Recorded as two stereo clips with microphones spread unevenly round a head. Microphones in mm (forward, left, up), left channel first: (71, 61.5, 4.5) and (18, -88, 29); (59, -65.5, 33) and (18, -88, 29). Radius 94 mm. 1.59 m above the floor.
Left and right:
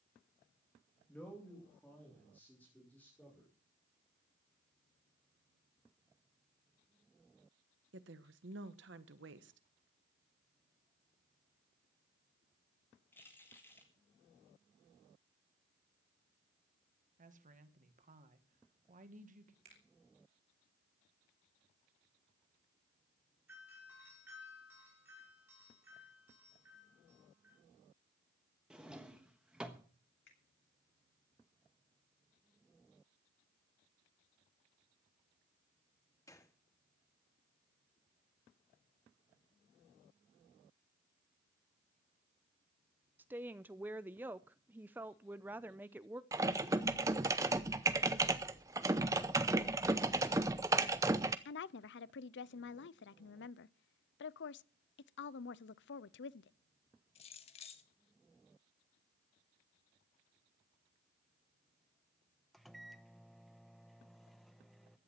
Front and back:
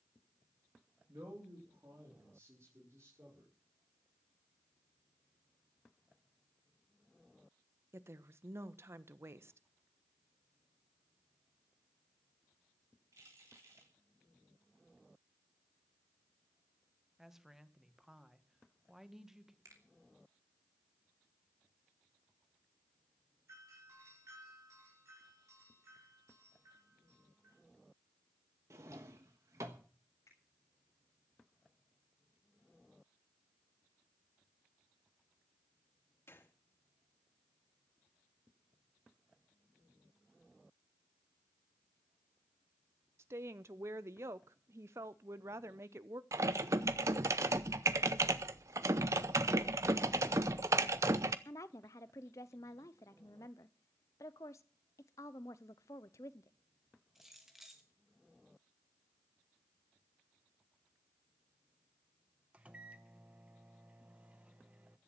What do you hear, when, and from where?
1.1 s a man speaking: 155° left, 3 m
7.9 s a woman speaking: 125° right, 1.2 m
13.1 s keys jangling: 155° left, 1.9 m
17.2 s a woman speaking: 70° right, 2.0 m
19.6 s a finger snap: 165° right, 3 m
23.5 s a doorbell: 170° left, 6 m
28.7 s a drawer: 170° left, 1.2 m
30.3 s a finger snap: 70° left, 8 m
36.3 s a gunshot: straight ahead, 2.5 m
43.2 s a woman speaking: straight behind, 0.5 m
46.3 s typing on a keyboard: 175° right, 0.6 m
51.5 s a woman speaking: 70° left, 0.6 m
57.1 s keys jangling: 120° left, 0.9 m
62.5 s a microwave: 170° right, 0.7 m